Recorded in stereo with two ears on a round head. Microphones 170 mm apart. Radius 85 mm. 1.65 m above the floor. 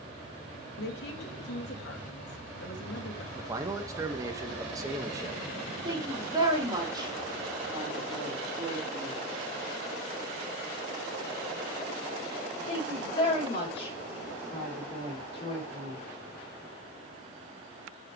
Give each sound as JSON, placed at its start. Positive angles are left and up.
{"t": 0.8, "sound": "a woman speaking", "side_deg": 65, "distance_m": 2.5}
{"t": 3.4, "sound": "a man speaking", "side_deg": -20, "distance_m": 1.8}
{"t": 5.8, "sound": "a woman speaking", "side_deg": -20, "distance_m": 4.0}
{"t": 12.7, "sound": "a woman speaking", "side_deg": 30, "distance_m": 7.0}